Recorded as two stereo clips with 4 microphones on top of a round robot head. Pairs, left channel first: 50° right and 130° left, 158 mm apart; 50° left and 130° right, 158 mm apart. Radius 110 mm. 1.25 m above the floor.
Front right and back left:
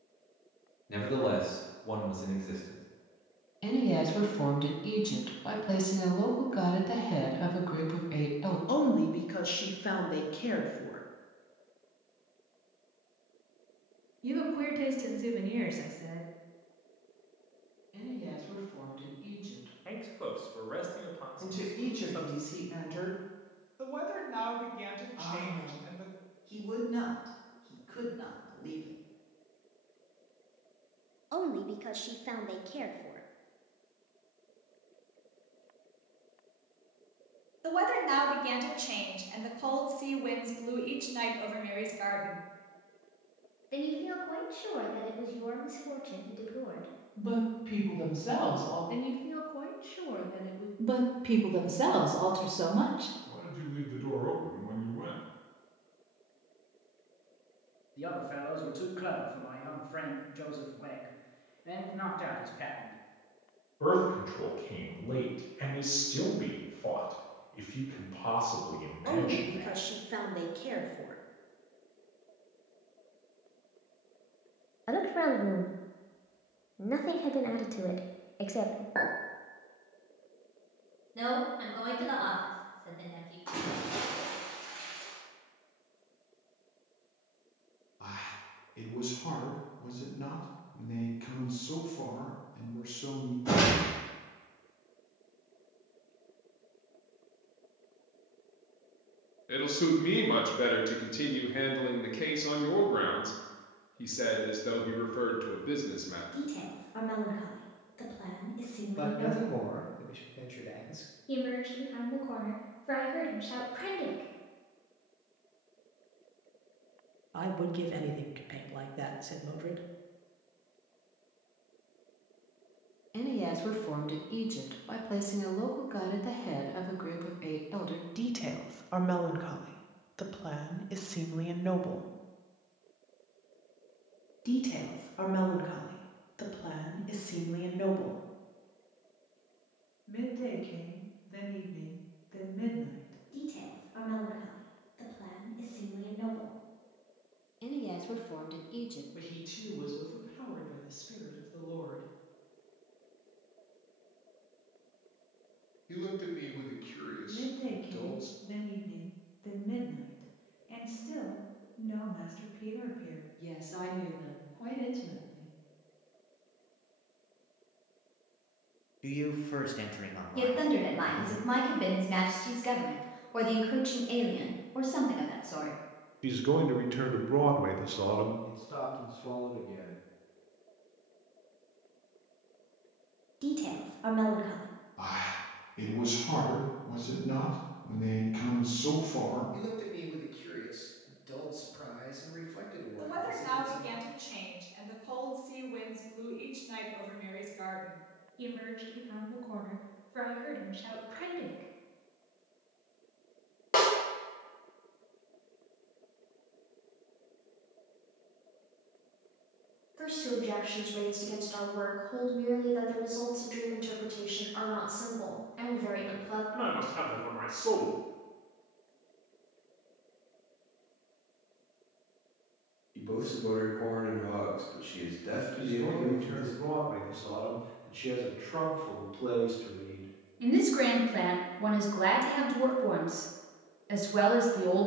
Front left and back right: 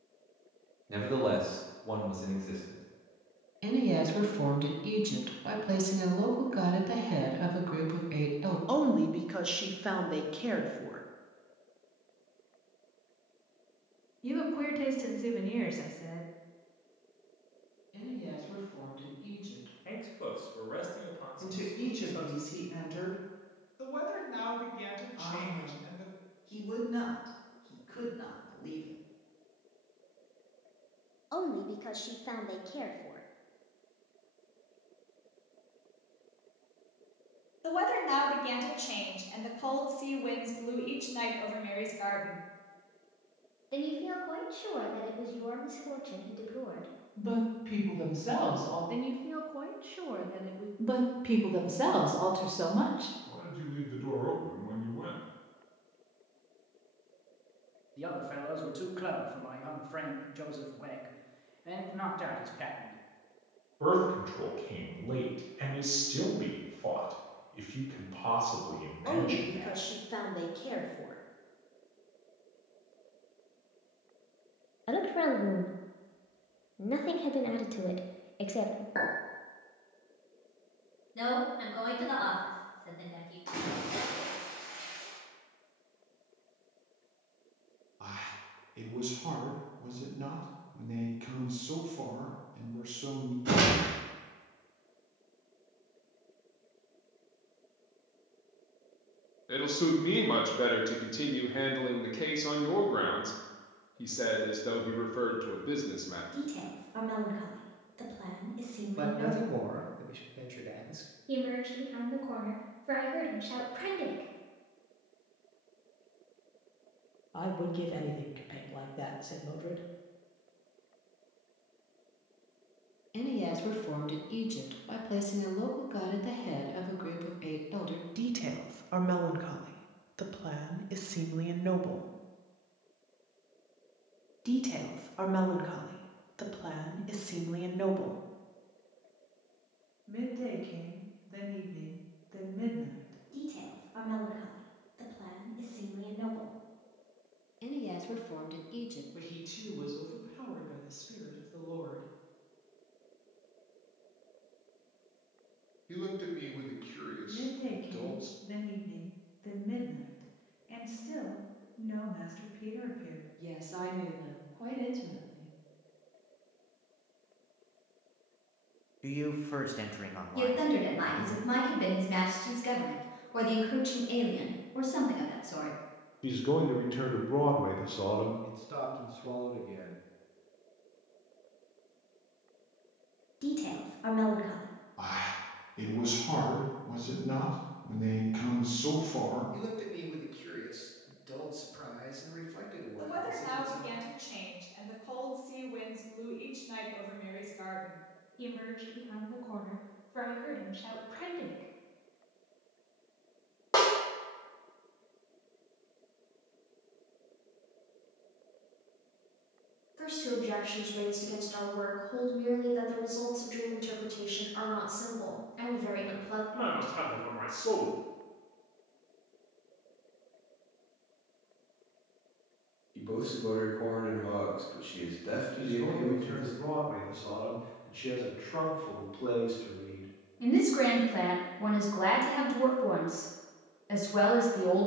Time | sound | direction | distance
0.9 | a man speaking | 65° right | 1.2 m
3.6 | a woman speaking | 110° right | 0.9 m
8.7 | a woman speaking | 45° right | 0.7 m
14.2 | a woman speaking | 135° left | 0.9 m
17.9 | a woman speaking | 55° left | 1.5 m
19.9 | a man speaking | 30° left | 1.1 m
21.4 | a woman speaking | 25° left | 1.3 m
23.8 | a woman speaking | 50° left | 1.0 m
25.2 | a woman speaking | 70° left | 1.9 m
31.3 | a woman speaking | 110° left | 0.5 m
37.6 | a woman speaking | 95° left | 0.9 m
43.7 | a woman speaking | 15° right | 0.8 m
47.2 | a woman speaking | 5° left | 1.7 m
48.9 | a woman speaking | 50° right | 0.6 m
50.8 | a woman speaking | 155° left | 0.6 m
53.3 | a man speaking | 110° left | 1.7 m
58.0 | a man speaking | 40° right | 1.1 m
63.8 | a man speaking | 80° right | 1.5 m
69.0 | a woman speaking | 115° left | 0.8 m
74.9 | a woman speaking | 15° left | 0.5 m
79.0 | a clink | 30° left | 1.1 m
81.2 | a woman speaking | 50° left | 1.7 m
83.5 | a splash | 25° left | 0.7 m
88.0 | a man speaking | 85° right | 0.6 m
93.5 | a whoosh | 120° right | 0.7 m
99.5 | a man speaking | 15° right | 0.7 m
106.3 | a woman speaking | 80° right | 1.3 m
109.0 | a man speaking | 100° right | 0.8 m
111.3 | a woman speaking | 95° right | 0.8 m
117.3 | a man speaking | 115° left | 0.6 m
123.1 | a woman speaking | 20° left | 0.8 m
128.2 | a woman speaking | 140° right | 0.5 m
134.4 | a woman speaking | 45° right | 0.9 m
140.1 | a woman speaking | 60° right | 1.2 m
143.3 | a woman speaking | 60° right | 1.2 m
147.6 | a woman speaking | 5° left | 0.6 m
149.1 | a woman speaking | 20° right | 1.5 m
155.9 | a man speaking | 30° right | 1.1 m
157.3 | a woman speaking | 5° left | 1.0 m
163.4 | a woman speaking | 60° right | 1.2 m
169.0 | a man speaking | 25° right | 0.6 m
170.3 | a woman speaking | 35° left | 1.0 m
176.2 | a man speaking | 115° left | 0.6 m
178.4 | a man speaking | 110° right | 1.0 m
183.4 | a woman speaking | 70° left | 0.8 m
185.0 | a man speaking | 15° right | 0.9 m
189.5 | a man speaking | 40° right | 1.9 m
193.0 | a woman speaking | 105° left | 0.8 m
198.4 | a woman speaking | 120° left | 1.2 m
203.7 | a snare drum | 15° right | 0.9 m
210.0 | a woman speaking | 45° left | 1.7 m
216.5 | a man speaking | 45° left | 2.0 m
222.9 | a man speaking | 10° right | 1.3 m
225.6 | a man speaking | 80° left | 1.7 m
230.4 | a woman speaking | 125° left | 1.0 m